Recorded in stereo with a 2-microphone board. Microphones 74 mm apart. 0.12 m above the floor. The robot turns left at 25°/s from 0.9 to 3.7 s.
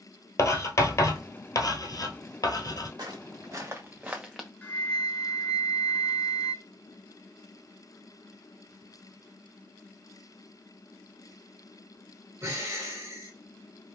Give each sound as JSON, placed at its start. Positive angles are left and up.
{"t": 0.4, "sound": "writing", "side_deg": 45, "distance_m": 1.0}
{"t": 3.0, "sound": "footsteps", "side_deg": -70, "distance_m": 1.7}
{"t": 4.6, "sound": "a flute", "side_deg": 25, "distance_m": 0.8}
{"t": 12.4, "sound": "breathing", "side_deg": -40, "distance_m": 2.0}